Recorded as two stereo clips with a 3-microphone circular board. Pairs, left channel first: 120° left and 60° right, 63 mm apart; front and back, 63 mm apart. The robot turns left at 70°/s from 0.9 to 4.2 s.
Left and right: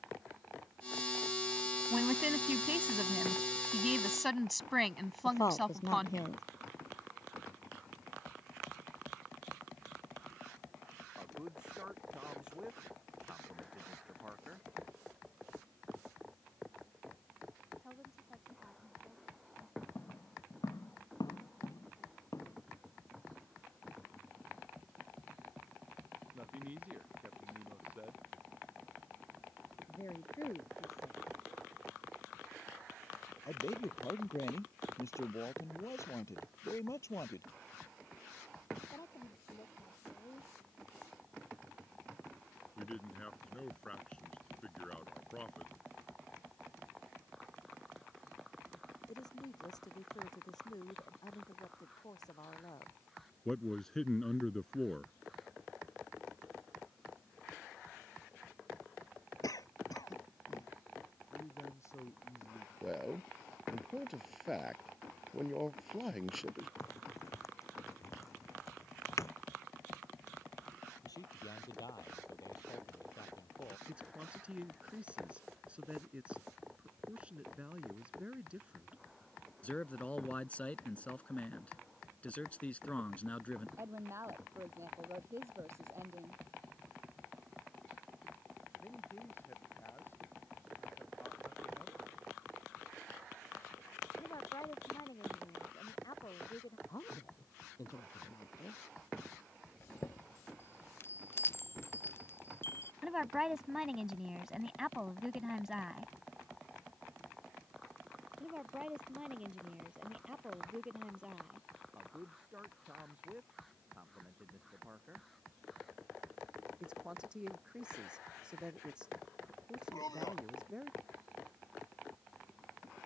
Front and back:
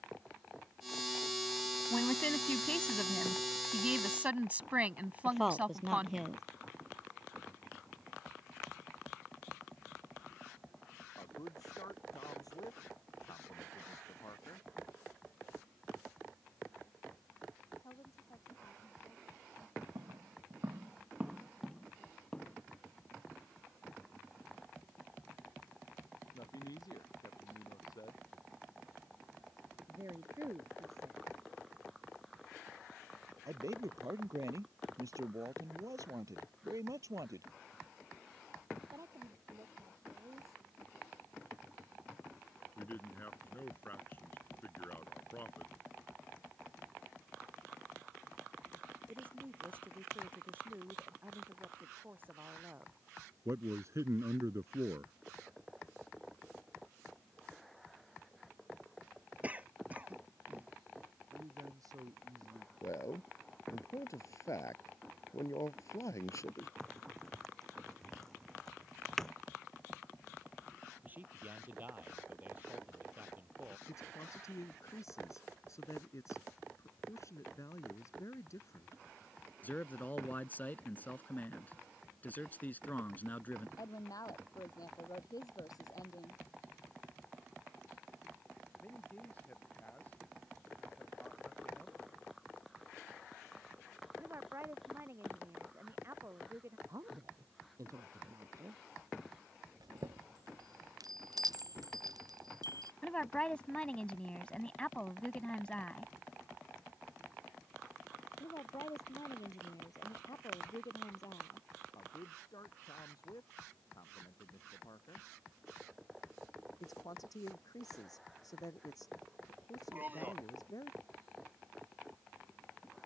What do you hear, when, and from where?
1.9 s a woman speaking: 10° left; by 6.2 s 150° right
5.2 s a woman speaking: 95° left
11.2 s a man speaking: 15° left
17.8 s a woman speaking: 30° left
19.9 s footsteps: 175° left; by 25.1 s 60° left
26.3 s a man speaking: 5° left
29.9 s a woman speaking: 150° left
33.5 s a man speaking: 155° left
38.9 s a woman speaking: 150° left
42.8 s a man speaking: 50° left
49.1 s a woman speaking: 120° left
53.5 s a man speaking: 160° right
59.4 s a cough: 115° left
61.3 s a man speaking: 160° left
62.8 s a man speaking: 25° left
66.8 s a crack: 85° left
71.0 s a man speaking: 120° left
73.9 s a man speaking: 10° left
79.6 s a man speaking: 55° left
83.8 s a woman speaking: 15° right
88.8 s a man speaking: 65° left
94.2 s a woman speaking: 130° left
96.9 s a woman speaking: 150° left
99.8 s a chime: 170° left
103.0 s a woman speaking: 5° right
108.4 s a woman speaking: 15° left
112.0 s a man speaking: 10° left
116.8 s a man speaking: 15° left
119.9 s a man speaking: 120° left